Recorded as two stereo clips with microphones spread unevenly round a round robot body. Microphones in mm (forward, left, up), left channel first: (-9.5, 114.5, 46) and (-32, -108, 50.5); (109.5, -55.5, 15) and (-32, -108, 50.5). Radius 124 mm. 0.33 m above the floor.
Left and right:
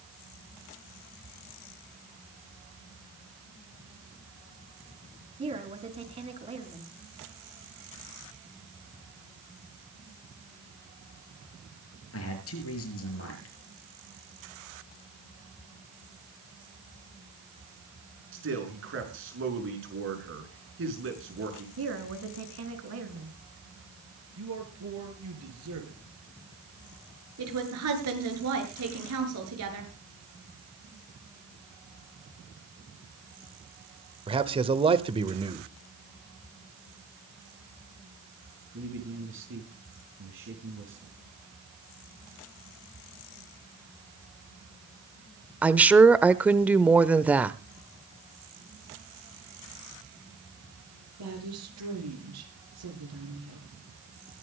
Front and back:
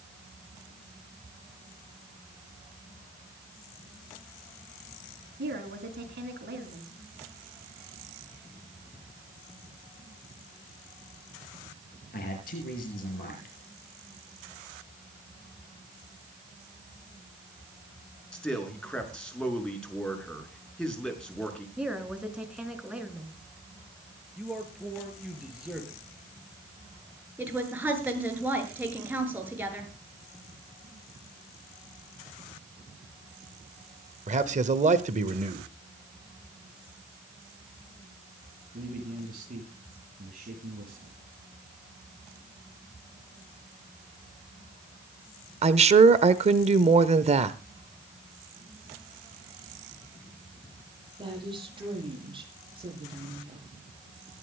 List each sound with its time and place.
5.4 s a woman speaking: 160° right, 4.5 m
12.1 s a man speaking: 55° left, 6 m
18.3 s a man speaking: 60° right, 6 m
21.8 s a woman speaking: 75° right, 5 m
24.4 s a man speaking: 75° right, 5.5 m
27.4 s a woman speaking: 80° right, 7.5 m
34.3 s a man speaking: 145° right, 1.5 m
38.7 s a man speaking: 125° right, 5 m
45.6 s a woman speaking: 175° right, 0.9 m
51.2 s a woman speaking: 105° right, 10 m